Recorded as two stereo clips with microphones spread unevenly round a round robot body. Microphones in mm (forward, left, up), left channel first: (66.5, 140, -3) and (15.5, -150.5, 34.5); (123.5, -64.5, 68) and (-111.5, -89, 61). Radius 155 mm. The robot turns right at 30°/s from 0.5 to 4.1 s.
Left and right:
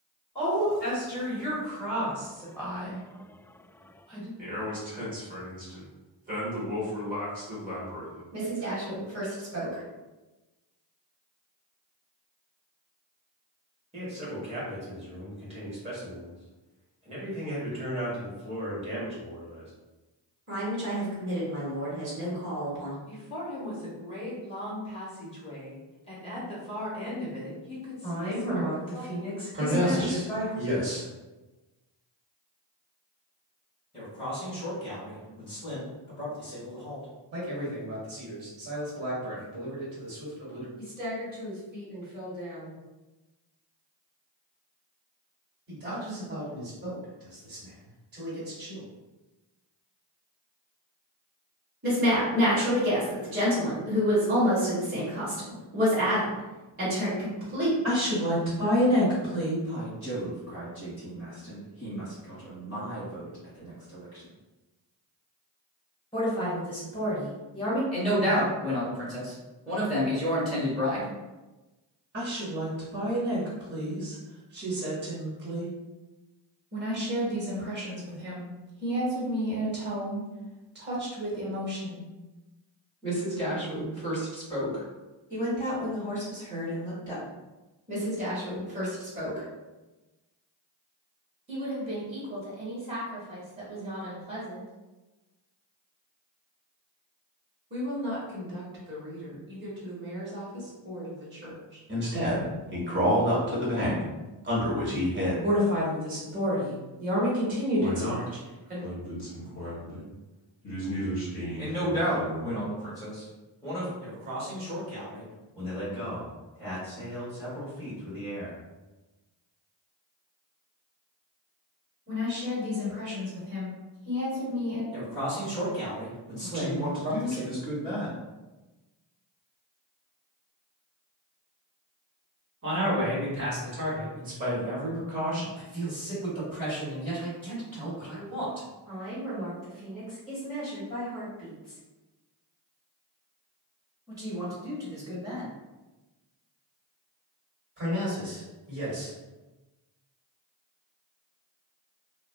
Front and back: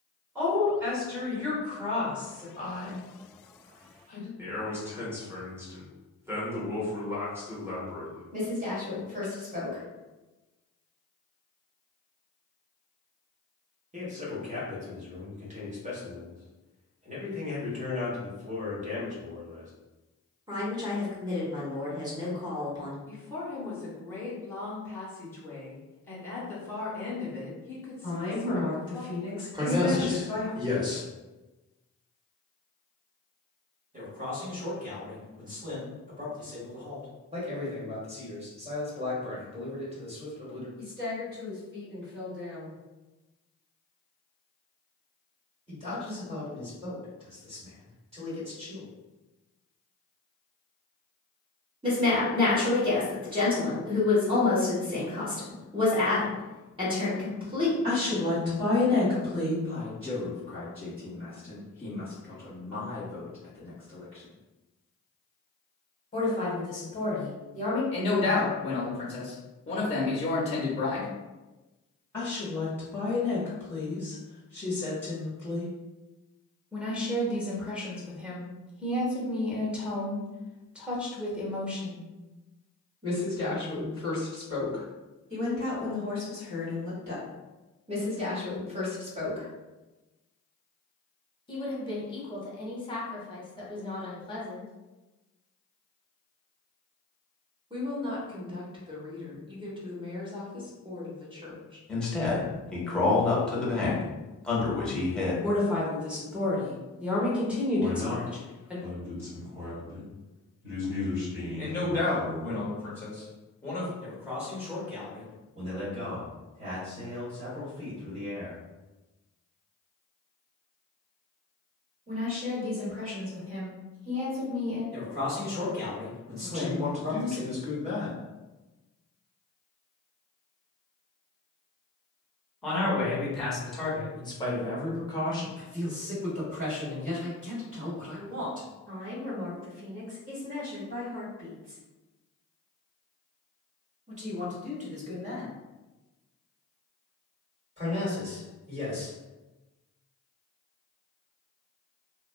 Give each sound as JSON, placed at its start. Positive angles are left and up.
{"t": 0.3, "sound": "a woman speaking", "azimuth_deg": 120, "distance_m": 1.4}
{"t": 2.6, "sound": "a woman speaking", "azimuth_deg": -10, "distance_m": 1.1}
{"t": 4.4, "sound": "a man speaking", "azimuth_deg": -115, "distance_m": 1.0}
{"t": 8.3, "sound": "a woman speaking", "azimuth_deg": -130, "distance_m": 1.3}
{"t": 13.9, "sound": "a man speaking", "azimuth_deg": -165, "distance_m": 1.0}
{"t": 20.5, "sound": "a woman speaking", "azimuth_deg": -120, "distance_m": 1.1}
{"t": 23.1, "sound": "a woman speaking", "azimuth_deg": 75, "distance_m": 0.9}
{"t": 28.0, "sound": "a woman speaking", "azimuth_deg": 50, "distance_m": 1.5}
{"t": 29.5, "sound": "a man speaking", "azimuth_deg": -120, "distance_m": 1.2}
{"t": 33.9, "sound": "a man speaking", "azimuth_deg": 145, "distance_m": 1.4}
{"t": 37.3, "sound": "a man speaking", "azimuth_deg": -125, "distance_m": 1.3}
{"t": 40.8, "sound": "a woman speaking", "azimuth_deg": 170, "distance_m": 1.7}
{"t": 45.7, "sound": "a man speaking", "azimuth_deg": -135, "distance_m": 1.6}
{"t": 51.8, "sound": "a woman speaking", "azimuth_deg": -140, "distance_m": 0.9}
{"t": 57.8, "sound": "a woman speaking", "azimuth_deg": -155, "distance_m": 1.7}
{"t": 59.6, "sound": "a man speaking", "azimuth_deg": 120, "distance_m": 1.8}
{"t": 66.1, "sound": "a woman speaking", "azimuth_deg": 35, "distance_m": 1.3}
{"t": 67.9, "sound": "a man speaking", "azimuth_deg": 10, "distance_m": 0.9}
{"t": 72.1, "sound": "a woman speaking", "azimuth_deg": -70, "distance_m": 1.1}
{"t": 76.7, "sound": "a woman speaking", "azimuth_deg": -95, "distance_m": 1.0}
{"t": 83.0, "sound": "a woman speaking", "azimuth_deg": 160, "distance_m": 1.8}
{"t": 85.3, "sound": "a woman speaking", "azimuth_deg": 155, "distance_m": 1.9}
{"t": 87.9, "sound": "a woman speaking", "azimuth_deg": -155, "distance_m": 1.1}
{"t": 91.5, "sound": "a woman speaking", "azimuth_deg": -40, "distance_m": 1.1}
{"t": 97.7, "sound": "a woman speaking", "azimuth_deg": -130, "distance_m": 1.0}
{"t": 101.9, "sound": "a man speaking", "azimuth_deg": -80, "distance_m": 1.0}
{"t": 105.4, "sound": "a woman speaking", "azimuth_deg": -100, "distance_m": 0.8}
{"t": 107.8, "sound": "a man speaking", "azimuth_deg": 115, "distance_m": 1.5}
{"t": 111.6, "sound": "a man speaking", "azimuth_deg": 65, "distance_m": 1.4}
{"t": 114.0, "sound": "a man speaking", "azimuth_deg": -100, "distance_m": 1.2}
{"t": 115.5, "sound": "a man speaking", "azimuth_deg": 150, "distance_m": 1.5}
{"t": 122.1, "sound": "a woman speaking", "azimuth_deg": -140, "distance_m": 1.5}
{"t": 124.9, "sound": "a man speaking", "azimuth_deg": 150, "distance_m": 1.8}
{"t": 126.4, "sound": "a man speaking", "azimuth_deg": -170, "distance_m": 1.0}
{"t": 132.6, "sound": "a man speaking", "azimuth_deg": -85, "distance_m": 1.4}
{"t": 134.2, "sound": "a man speaking", "azimuth_deg": -50, "distance_m": 1.0}
{"t": 135.6, "sound": "a man speaking", "azimuth_deg": 155, "distance_m": 1.8}
{"t": 138.9, "sound": "a woman speaking", "azimuth_deg": 160, "distance_m": 1.2}
{"t": 144.1, "sound": "a man speaking", "azimuth_deg": 180, "distance_m": 1.0}
{"t": 147.8, "sound": "a man speaking", "azimuth_deg": -135, "distance_m": 1.4}